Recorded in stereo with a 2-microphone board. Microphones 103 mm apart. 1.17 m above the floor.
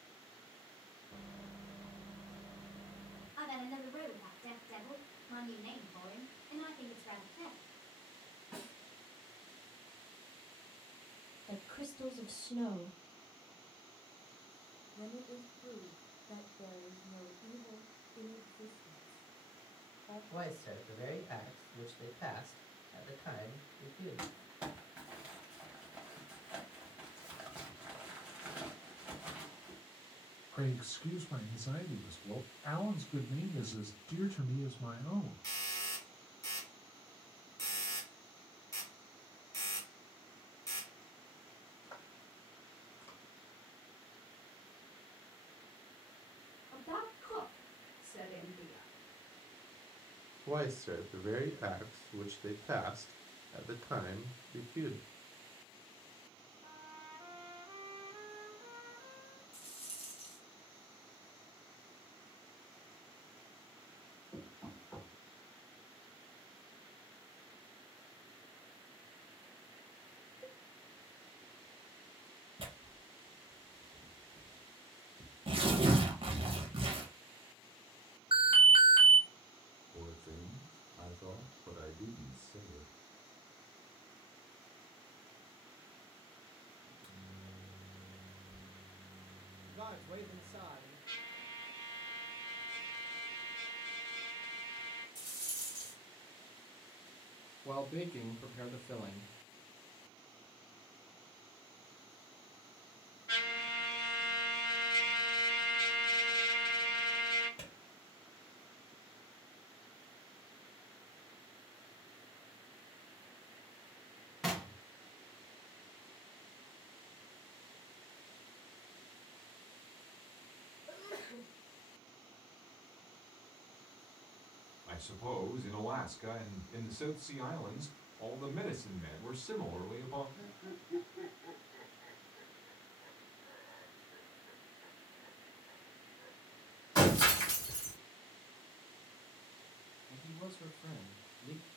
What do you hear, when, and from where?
1.1 s a microwave: 10° right (ahead or behind), 1.3 m
3.4 s a woman speaking: 50° left (ahead or behind), 1.3 m
8.5 s a snare drum: centre (ahead or behind), 1.6 m
11.5 s a woman speaking: 45° left (ahead or behind), 1.8 m
14.9 s a woman speaking: 40° left (ahead or behind), 0.5 m
20.3 s a man speaking: 30° left (ahead or behind), 1.3 m
24.2 s crumpling: 10° right (ahead or behind), 1.1 m
30.5 s a man speaking: 30° left (ahead or behind), 1.5 m
35.4 s a doorbell: 35° left (ahead or behind), 1.3 m
41.8 s footsteps: 40° left (ahead or behind), 1.8 m; by 43.2 s 20° left (ahead or behind), 1.3 m
46.7 s a woman speaking: 25° left (ahead or behind), 1.4 m
50.5 s a man speaking: 25° right (ahead or behind), 0.5 m
56.6 s a trumpet: 50° right (ahead or behind), 0.6 m
59.5 s a rattle: 70° left (ahead or behind), 0.8 m
64.3 s knocking: 15° left (ahead or behind), 1.4 m
70.4 s a cowbell: 20° left (ahead or behind), 0.6 m
72.6 s tearing paper: 60° right (ahead or behind), 0.6 m
78.3 s an alarm: 55° right (ahead or behind), 0.9 m
79.9 s a man speaking: 25° right (ahead or behind), 0.7 m
86.8 s a microwave: 55° right (ahead or behind), 0.6 m
89.7 s a man speaking: 75° right (ahead or behind), 0.5 m
91.1 s a trumpet: 45° left (ahead or behind), 1.1 m
95.2 s a rattle: 40° left (ahead or behind), 1.8 m
97.7 s a man speaking: 15° left (ahead or behind), 0.6 m
103.3 s a trumpet: 40° left (ahead or behind), 1.6 m
107.6 s a clap: 70° left (ahead or behind), 1.0 m
114.4 s knocking: centre (ahead or behind), 0.6 m
120.9 s a sneeze: 40° left (ahead or behind), 0.9 m
124.9 s a man speaking: 10° right (ahead or behind), 1.4 m
130.3 s laughter: centre (ahead or behind), 0.8 m
136.9 s breaking glass: 40° left (ahead or behind), 1.8 m
140.1 s a man speaking: 50° left (ahead or behind), 0.6 m